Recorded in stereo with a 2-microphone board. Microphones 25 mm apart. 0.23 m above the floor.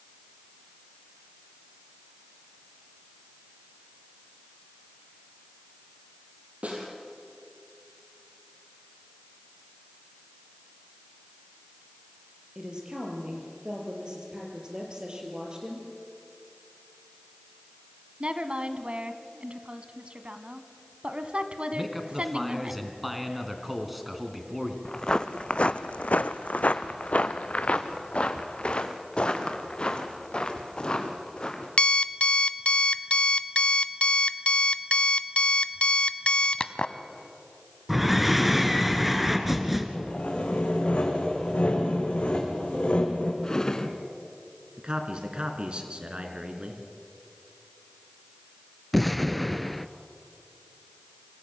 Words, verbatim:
"It is calumny," fell from Missus Packard's lips as she watched him. "Never mind where," interposed Mister Brownlow, "but reflect whether Make up the fires and buy another coal scuttle before you... "The copies, the copies," said I hurriedly.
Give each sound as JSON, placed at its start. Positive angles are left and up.
{"t": 6.6, "sound": "a snare drum", "side_deg": -65, "distance_m": 5.0}
{"t": 12.6, "sound": "a woman speaking", "side_deg": -30, "distance_m": 5.0}
{"t": 18.2, "sound": "a woman speaking", "side_deg": -50, "distance_m": 1.5}
{"t": 21.7, "sound": "a man speaking", "side_deg": -5, "distance_m": 2.5}
{"t": 24.9, "sound": "footsteps", "side_deg": 20, "distance_m": 1.0}
{"t": 31.8, "sound": "an alarm clock", "side_deg": 50, "distance_m": 0.7}
{"t": 37.9, "sound": "breathing", "side_deg": -10, "distance_m": 1.6}
{"t": 40.0, "sound": "sawing", "side_deg": 65, "distance_m": 3.5}
{"t": 43.4, "sound": "a drawer", "side_deg": 35, "distance_m": 1.1}
{"t": 44.8, "sound": "a man speaking", "side_deg": -45, "distance_m": 3.0}
{"t": 48.9, "sound": "an explosion", "side_deg": -5, "distance_m": 0.5}